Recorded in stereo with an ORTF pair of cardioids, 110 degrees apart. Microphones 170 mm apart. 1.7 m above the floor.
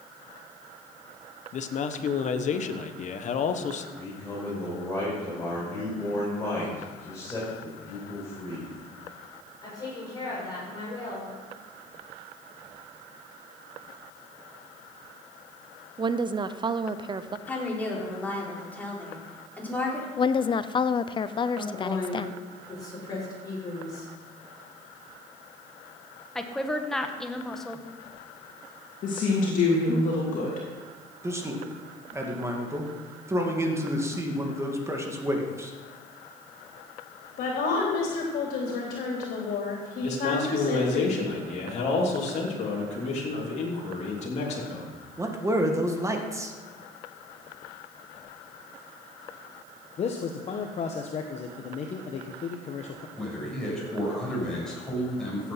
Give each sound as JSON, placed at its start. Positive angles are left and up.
{"t": 1.5, "sound": "a man speaking", "azimuth_deg": 50, "distance_m": 1.4}
{"t": 4.0, "sound": "a man speaking", "azimuth_deg": 15, "distance_m": 6.5}
{"t": 9.6, "sound": "a woman speaking", "azimuth_deg": 25, "distance_m": 6.0}
{"t": 16.0, "sound": "a woman speaking", "azimuth_deg": -30, "distance_m": 0.7}
{"t": 17.5, "sound": "a woman speaking", "azimuth_deg": 10, "distance_m": 4.0}
{"t": 20.2, "sound": "a woman speaking", "azimuth_deg": 30, "distance_m": 0.7}
{"t": 21.6, "sound": "a woman speaking", "azimuth_deg": 25, "distance_m": 6.5}
{"t": 26.4, "sound": "a woman speaking", "azimuth_deg": 5, "distance_m": 1.5}
{"t": 29.0, "sound": "a woman speaking", "azimuth_deg": 55, "distance_m": 3.0}
{"t": 31.2, "sound": "a man speaking", "azimuth_deg": -15, "distance_m": 2.5}
{"t": 37.4, "sound": "a woman speaking", "azimuth_deg": 65, "distance_m": 3.5}
{"t": 40.0, "sound": "a man speaking", "azimuth_deg": 45, "distance_m": 3.5}
{"t": 45.2, "sound": "a man speaking", "azimuth_deg": -20, "distance_m": 2.0}
{"t": 50.0, "sound": "a man speaking", "azimuth_deg": 45, "distance_m": 1.2}
{"t": 53.2, "sound": "a man speaking", "azimuth_deg": 5, "distance_m": 8.0}